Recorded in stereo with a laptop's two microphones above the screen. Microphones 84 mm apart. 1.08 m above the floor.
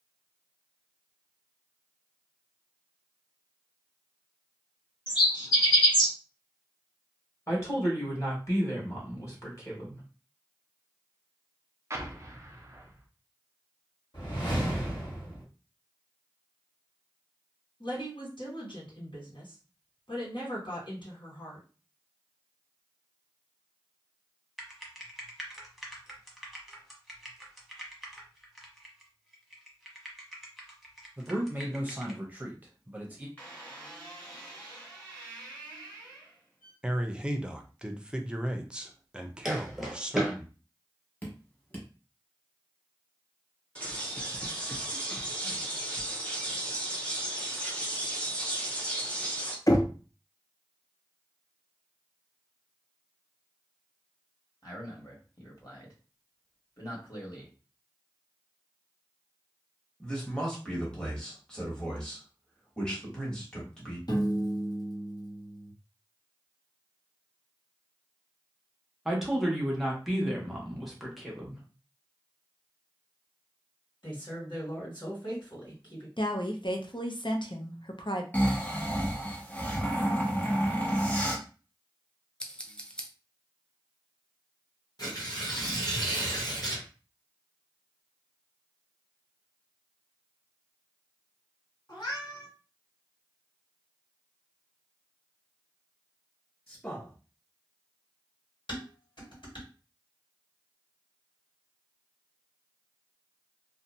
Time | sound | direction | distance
5.1 | a bird | 60° left (ahead or behind) | 1.1 m
7.5 | a woman speaking | 35° left (ahead or behind) | 1.5 m
11.9 | an explosion | 35° right (ahead or behind) | 0.5 m
14.1 | a whoosh | 65° left (ahead or behind) | 1.5 m
17.8 | a woman speaking | 70° left (ahead or behind) | 1.7 m
24.6 | typing on a keyboard | centre (ahead or behind) | 1.0 m
31.2 | a man speaking | 20° right (ahead or behind) | 0.7 m
33.4 | a squeak | 15° left (ahead or behind) | 1.5 m
36.8 | a man speaking | 10° right (ahead or behind) | 0.6 m
39.5 | footsteps | 5° right (ahead or behind) | 1.1 m
41.2 | dripping | 20° left (ahead or behind) | 1.1 m
43.8 | a bird | 15° left (ahead or behind) | 0.8 m
49.7 | knocking | 40° left (ahead or behind) | 0.5 m
54.6 | a man speaking | 50° left (ahead or behind) | 1.5 m
60.0 | a man speaking | 10° left (ahead or behind) | 1.0 m
64.1 | a piano | 55° left (ahead or behind) | 0.6 m
69.0 | a woman speaking | centre (ahead or behind) | 0.8 m
74.0 | a man speaking | 65° left (ahead or behind) | 1.7 m
76.2 | a woman speaking | 70° left (ahead or behind) | 0.6 m
78.3 | snoring | 15° left (ahead or behind) | 0.5 m
82.4 | scissors | 10° left (ahead or behind) | 0.5 m
85.0 | tearing paper | 50° left (ahead or behind) | 1.1 m
91.9 | a cat meowing | 50° left (ahead or behind) | 1.8 m
96.7 | a man speaking | 10° left (ahead or behind) | 1.4 m
98.7 | dishes clattering | 70° left (ahead or behind) | 1.7 m